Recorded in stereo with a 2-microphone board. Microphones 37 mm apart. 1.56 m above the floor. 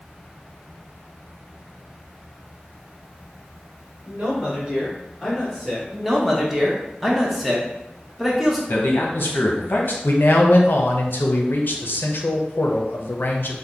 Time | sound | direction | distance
4.0 | a man speaking | 30° right (ahead or behind) | 1.3 m
5.9 | a man speaking | 5° right (ahead or behind) | 0.8 m
8.7 | a man speaking | 55° left (ahead or behind) | 0.8 m
10.0 | a man speaking | 60° left (ahead or behind) | 0.6 m